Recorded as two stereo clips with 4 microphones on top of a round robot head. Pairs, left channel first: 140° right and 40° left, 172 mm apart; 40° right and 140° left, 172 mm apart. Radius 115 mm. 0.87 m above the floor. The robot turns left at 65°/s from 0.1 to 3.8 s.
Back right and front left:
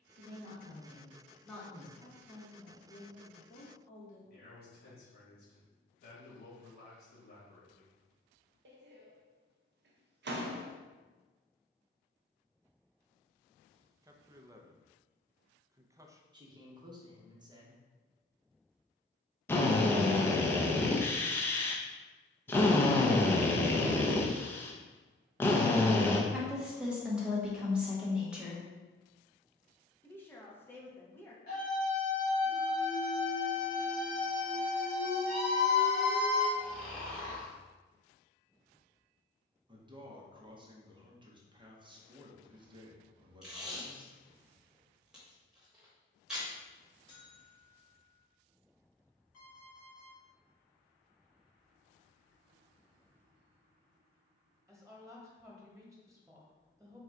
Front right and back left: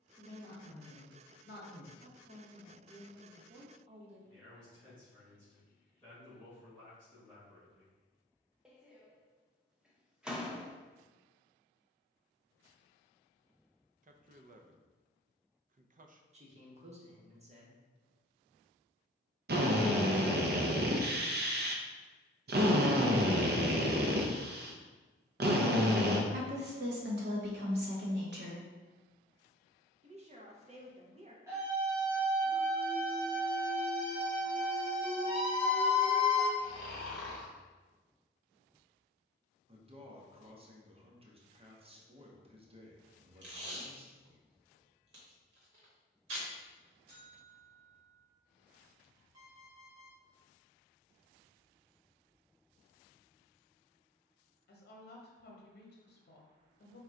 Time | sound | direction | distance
0.2 | a woman speaking | 35° left | 1.4 m
2.0 | a woman speaking | 55° right | 1.4 m
4.3 | a man speaking | 155° right | 1.8 m
8.7 | a door slam | 55° left | 0.6 m
14.0 | a man speaking | 110° left | 0.5 m
16.3 | a man speaking | 100° left | 1.0 m
19.5 | a drill | 145° left | 0.6 m
26.3 | a woman speaking | 125° left | 1.2 m
30.0 | a woman speaking | 150° left | 0.9 m
31.5 | a scream | 145° right | 1.7 m
36.6 | snoring | 55° right | 0.6 m
39.7 | a man speaking | 95° left | 0.8 m
43.4 | tape being pulled | 125° left | 0.9 m
47.1 | a buzzer | 165° left | 1.7 m
49.3 | an alarm clock | 145° right | 2.0 m
54.7 | a woman speaking | 30° right | 1.0 m